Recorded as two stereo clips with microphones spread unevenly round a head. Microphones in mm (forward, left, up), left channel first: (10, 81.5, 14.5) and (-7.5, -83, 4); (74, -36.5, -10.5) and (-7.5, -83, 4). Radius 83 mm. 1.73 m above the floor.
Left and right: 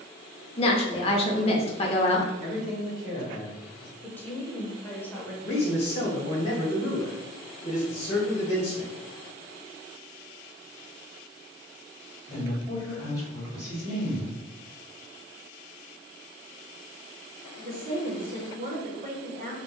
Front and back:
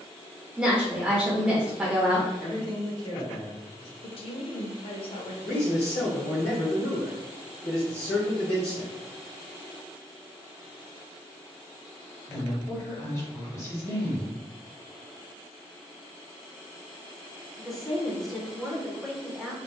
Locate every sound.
0.6 s a woman speaking: 135° left, 0.6 m
2.4 s a man speaking: 25° left, 1.1 m
4.0 s a woman speaking: 5° left, 0.7 m
5.4 s a man speaking: 40° left, 1.3 m
12.3 s a woman speaking: 30° right, 1.8 m
17.6 s a woman speaking: 65° right, 1.0 m